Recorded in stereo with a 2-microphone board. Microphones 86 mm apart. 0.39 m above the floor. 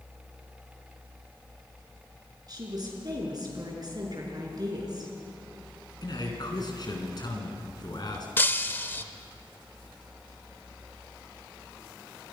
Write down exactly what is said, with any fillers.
She was famous for eccentric ideas. In a Christian tongue, you ask.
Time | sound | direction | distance
2.5 | a woman speaking | 45° right (ahead or behind) | 5.5 m
6.0 | a man speaking | 50° left (ahead or behind) | 4 m
8.4 | breaking glass | 25° left (ahead or behind) | 0.8 m